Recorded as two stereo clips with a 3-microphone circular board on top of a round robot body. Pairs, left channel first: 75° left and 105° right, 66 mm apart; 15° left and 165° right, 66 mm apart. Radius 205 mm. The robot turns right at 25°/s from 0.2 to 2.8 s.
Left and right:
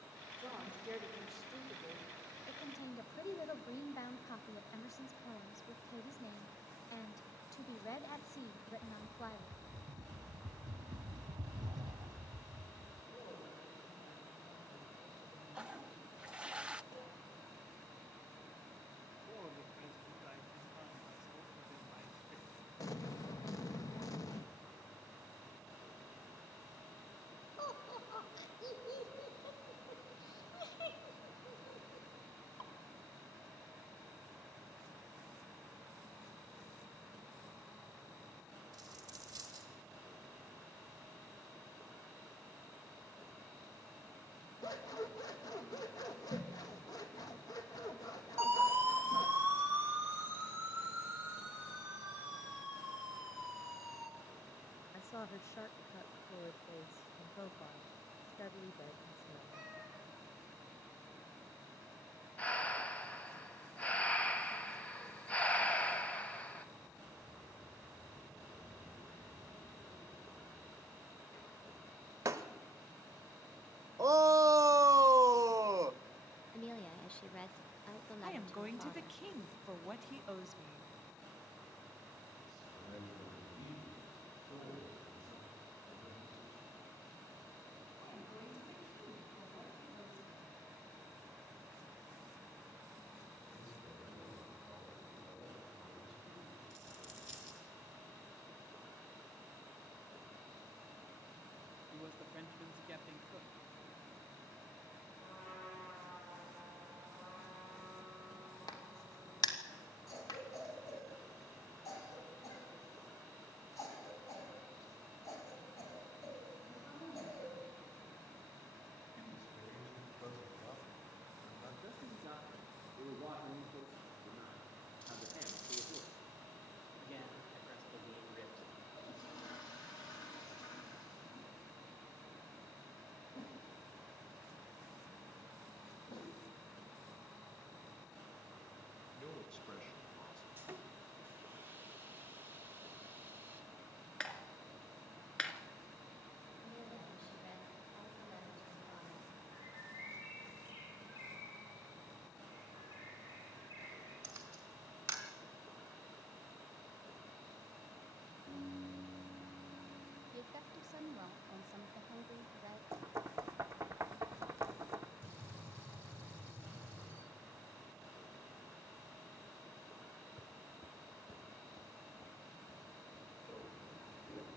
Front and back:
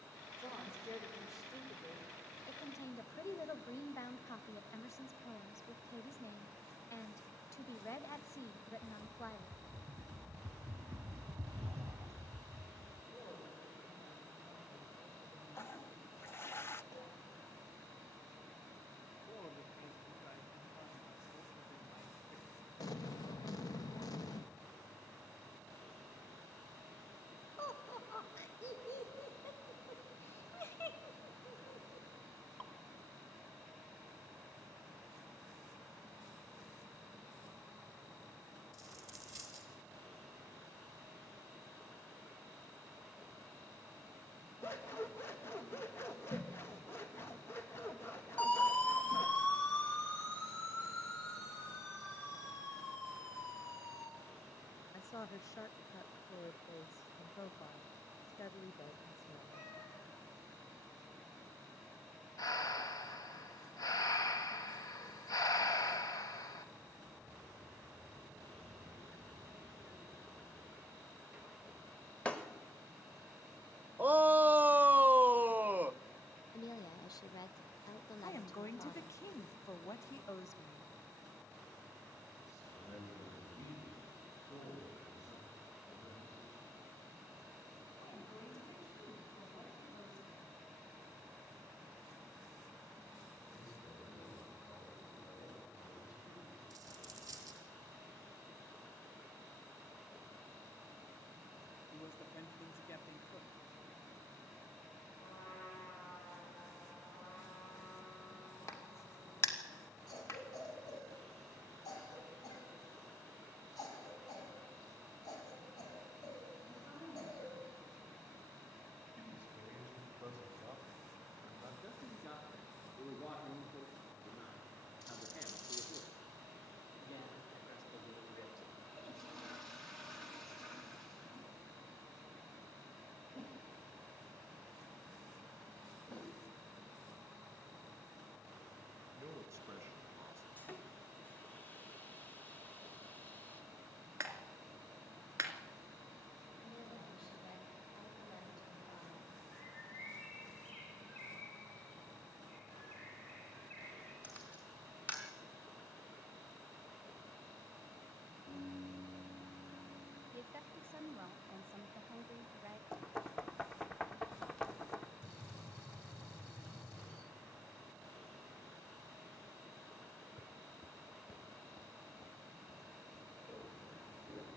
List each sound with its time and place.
0.4 s a woman speaking: 40° right, 3.5 m; by 2.1 s straight ahead, 3.5 m
2.5 s a woman speaking: 40° left, 1.5 m; by 9.5 s 50° left, 1.5 m
8.8 s a rattle: 110° right, 0.7 m
13.1 s a woman speaking: 75° left, 4.5 m
15.6 s a toilet flushing: 30° right, 0.5 m
16.9 s a snare drum: 45° left, 8 m
19.3 s a woman speaking: 25° right, 1.9 m
22.8 s an explosion: 40° left, 0.6 m
27.6 s laughter: 65° left, 1.9 m
32.6 s dripping: 90° left, 1.8 m
38.7 s a dropped coin: 80° right, 0.7 m
44.6 s scissors: 65° left, 2 m
48.4 s a siren: 50° right, 6 m; by 54.1 s 10° right, 4.5 m
54.9 s a woman speaking: 35° left, 0.5 m
59.5 s a cat meowing: 25° right, 2.5 m
62.4 s breathing: 10° left, 1.5 m
66.8 s a sliding door: 120° left, 3.5 m
72.2 s breaking glass: 60° right, 1.1 m
74.0 s a shout: 110° right, 0.7 m
76.5 s a woman speaking: straight ahead, 0.6 m
78.2 s a woman speaking: 15° right, 1.2 m
82.5 s a man speaking: 55° left, 8.5 m
88.0 s a woman speaking: 20° left, 7 m
93.5 s a man speaking: 5° right, 8 m
96.7 s a dropped coin: 160° left, 1.1 m
101.9 s a man speaking: 35° right, 0.9 m
105.2 s a trumpet: straight ahead, 8.5 m
108.7 s a crack: 60° left, 2.5 m
110.1 s a cough: 35° left, 6.5 m
116.7 s a woman speaking: 130° left, 9 m
119.2 s a man speaking: 125° left, 3.5 m
121.8 s a man speaking: 60° right, 2.5 m
125.0 s a dropped coin: 5° left, 2.5 m
127.0 s a man speaking: 5° left, 4 m
128.8 s a toilet flushing: 100° left, 3 m
133.3 s a whoosh: 85° left, 1.9 m
139.2 s a man speaking: 150° left, 1.7 m
140.6 s sawing: 45° right, 1.0 m
144.2 s a clap: 145° left, 2.5 m
146.6 s a woman speaking: 5° left, 6 m
149.5 s a bird: 85° left, 6 m
154.2 s a camera shutter: 50° right, 1.6 m
158.5 s a piano: 10° right, 7.5 m
160.3 s a woman speaking: 115° right, 0.7 m
162.9 s knocking: 65° right, 0.8 m
165.2 s a gunshot: 45° right, 3 m
170.4 s footsteps: 140° left, 0.9 m; by 173.3 s 35° left, 2 m
173.4 s breathing: 125° left, 8.5 m